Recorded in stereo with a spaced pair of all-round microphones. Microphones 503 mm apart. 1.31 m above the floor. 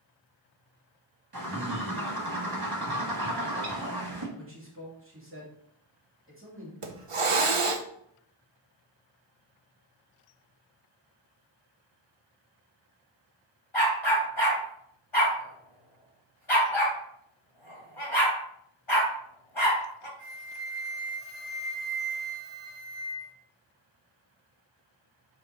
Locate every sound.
1.3 s a bird: 45° right (ahead or behind), 1.6 m
4.4 s a man speaking: 25° right (ahead or behind), 2.5 m
6.8 s a hiss: 80° right, 0.8 m
13.7 s a dog barking: 70° left (ahead or behind), 2.5 m
20.2 s a flute: 85° left, 3.5 m